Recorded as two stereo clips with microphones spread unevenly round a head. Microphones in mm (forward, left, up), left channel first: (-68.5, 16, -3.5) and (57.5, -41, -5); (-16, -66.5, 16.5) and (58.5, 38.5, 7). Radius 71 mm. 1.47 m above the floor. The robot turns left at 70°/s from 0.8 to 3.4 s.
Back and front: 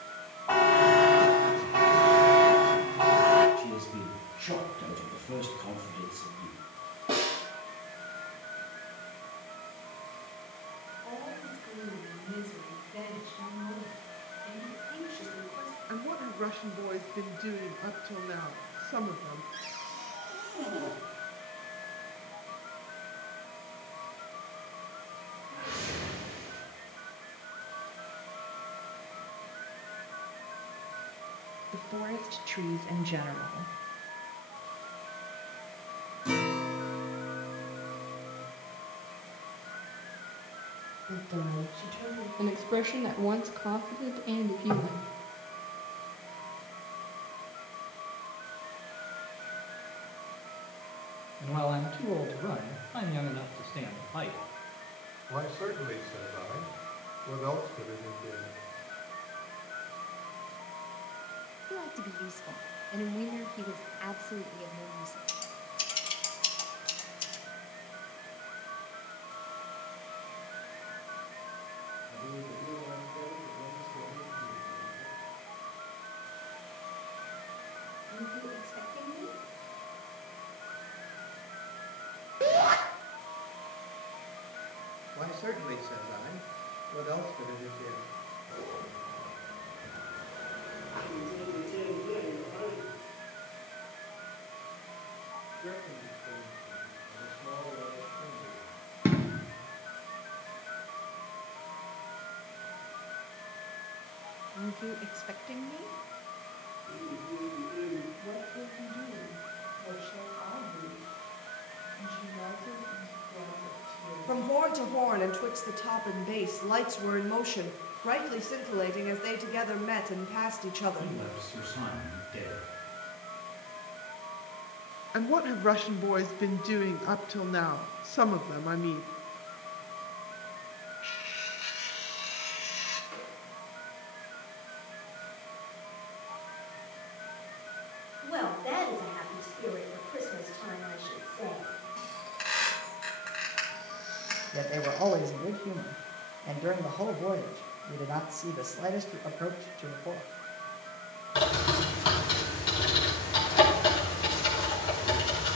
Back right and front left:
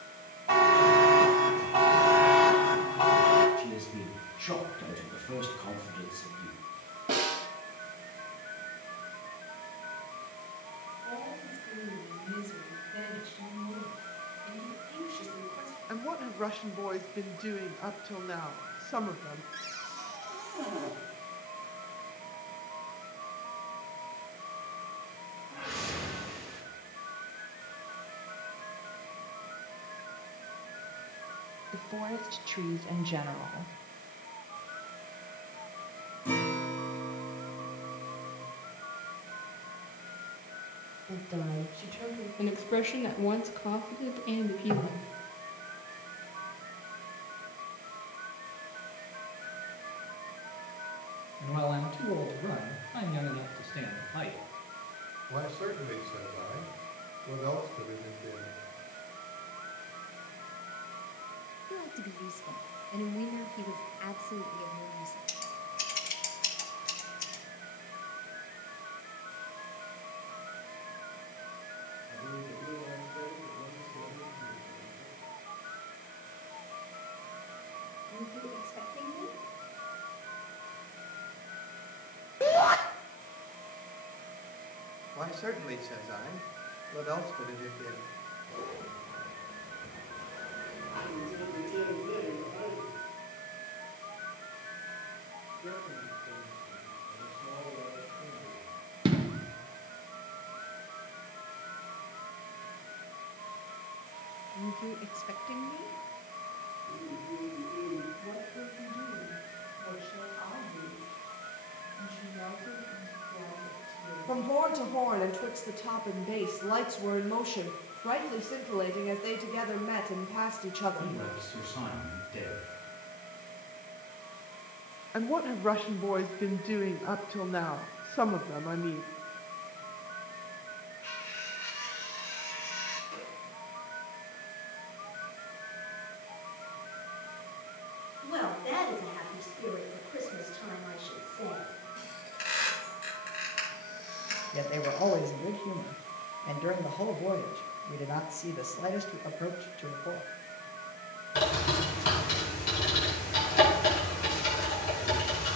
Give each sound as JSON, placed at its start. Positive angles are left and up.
{"t": 0.5, "sound": "a buzzer", "azimuth_deg": 80, "distance_m": 1.6}
{"t": 3.6, "sound": "a man speaking", "azimuth_deg": -75, "distance_m": 5.5}
{"t": 7.1, "sound": "a snare drum", "azimuth_deg": 30, "distance_m": 2.5}
{"t": 11.0, "sound": "a woman speaking", "azimuth_deg": 50, "distance_m": 2.5}
{"t": 15.9, "sound": "a woman speaking", "azimuth_deg": -40, "distance_m": 0.6}
{"t": 19.5, "sound": "a cupboard door", "azimuth_deg": -10, "distance_m": 1.3}
{"t": 25.5, "sound": "a whoosh", "azimuth_deg": -35, "distance_m": 2.5}
{"t": 31.7, "sound": "a woman speaking", "azimuth_deg": -5, "distance_m": 0.8}
{"t": 36.2, "sound": "a guitar", "azimuth_deg": -100, "distance_m": 1.0}
{"t": 41.1, "sound": "a woman speaking", "azimuth_deg": -20, "distance_m": 2.5}
{"t": 42.4, "sound": "a woman speaking", "azimuth_deg": -85, "distance_m": 1.1}
{"t": 44.7, "sound": "knocking", "azimuth_deg": 80, "distance_m": 1.5}
{"t": 51.4, "sound": "a man speaking", "azimuth_deg": -125, "distance_m": 1.0}
{"t": 55.3, "sound": "a man speaking", "azimuth_deg": 55, "distance_m": 2.5}
{"t": 61.7, "sound": "a woman speaking", "azimuth_deg": -120, "distance_m": 0.6}
{"t": 65.3, "sound": "scissors", "azimuth_deg": -150, "distance_m": 1.0}
{"t": 72.1, "sound": "a man speaking", "azimuth_deg": -85, "distance_m": 4.0}
{"t": 78.1, "sound": "a woman speaking", "azimuth_deg": -55, "distance_m": 3.5}
{"t": 82.4, "sound": "a shout", "azimuth_deg": -50, "distance_m": 0.6}
{"t": 85.2, "sound": "a man speaking", "azimuth_deg": -35, "distance_m": 1.4}
{"t": 88.5, "sound": "a zipper", "azimuth_deg": -90, "distance_m": 5.5}
{"t": 90.9, "sound": "a man speaking", "azimuth_deg": 75, "distance_m": 2.0}
{"t": 95.6, "sound": "a man speaking", "azimuth_deg": -120, "distance_m": 4.0}
{"t": 99.0, "sound": "an explosion", "azimuth_deg": 35, "distance_m": 0.7}
{"t": 104.5, "sound": "a woman speaking", "azimuth_deg": -110, "distance_m": 0.7}
{"t": 106.9, "sound": "a man speaking", "azimuth_deg": -105, "distance_m": 4.5}
{"t": 108.2, "sound": "a woman speaking", "azimuth_deg": -115, "distance_m": 6.0}
{"t": 114.3, "sound": "a woman speaking", "azimuth_deg": 180, "distance_m": 1.1}
{"t": 121.0, "sound": "a man speaking", "azimuth_deg": -70, "distance_m": 4.0}
{"t": 125.1, "sound": "a woman speaking", "azimuth_deg": 155, "distance_m": 0.5}
{"t": 131.0, "sound": "cutlery clinking", "azimuth_deg": 170, "distance_m": 0.9}
{"t": 133.1, "sound": "a gunshot", "azimuth_deg": -105, "distance_m": 2.5}
{"t": 138.2, "sound": "a woman speaking", "azimuth_deg": -130, "distance_m": 4.5}
{"t": 142.0, "sound": "a squeak", "azimuth_deg": -120, "distance_m": 3.0}
{"t": 144.5, "sound": "a man speaking", "azimuth_deg": -90, "distance_m": 1.1}
{"t": 151.3, "sound": "a bird", "azimuth_deg": -155, "distance_m": 3.0}